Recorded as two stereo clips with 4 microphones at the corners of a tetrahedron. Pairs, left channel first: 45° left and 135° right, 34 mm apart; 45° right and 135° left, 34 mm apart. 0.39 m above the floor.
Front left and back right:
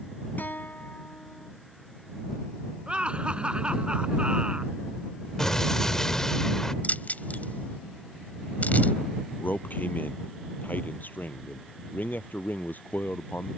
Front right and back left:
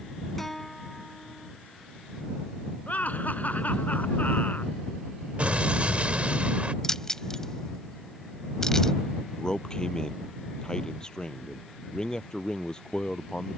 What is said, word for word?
Rope came in, tight and stringed, and ring after ring was coiled upon the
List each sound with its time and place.
0.4 s a guitar: 40° left
2.9 s laughter: 80° right
5.4 s an explosion: 110° left
6.8 s keys jangling: 30° left
9.4 s a man speaking: 25° left